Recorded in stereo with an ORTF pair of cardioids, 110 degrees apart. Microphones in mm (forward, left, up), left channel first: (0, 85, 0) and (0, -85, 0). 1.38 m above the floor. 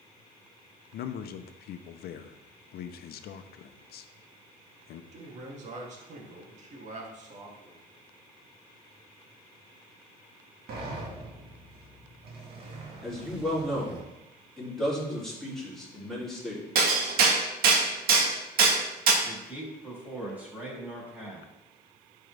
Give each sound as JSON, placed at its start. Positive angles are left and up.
{"t": 0.9, "sound": "a man speaking", "azimuth_deg": 70, "distance_m": 0.7}
{"t": 5.1, "sound": "a man speaking", "azimuth_deg": -45, "distance_m": 2.5}
{"t": 10.7, "sound": "a sliding door", "azimuth_deg": -70, "distance_m": 1.8}
{"t": 13.0, "sound": "a man speaking", "azimuth_deg": 0, "distance_m": 3.5}
{"t": 16.8, "sound": "hammering", "azimuth_deg": -65, "distance_m": 1.5}
{"t": 19.2, "sound": "a man speaking", "azimuth_deg": -10, "distance_m": 4.0}